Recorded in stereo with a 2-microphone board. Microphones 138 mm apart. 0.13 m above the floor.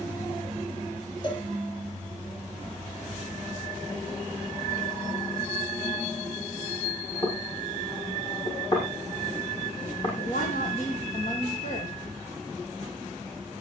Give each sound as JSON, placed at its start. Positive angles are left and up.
{"t": 1.2, "sound": "a cowbell", "side_deg": 35, "distance_m": 1.8}
{"t": 7.2, "sound": "knocking", "side_deg": 35, "distance_m": 5.5}
{"t": 10.2, "sound": "a woman speaking", "side_deg": 75, "distance_m": 4.5}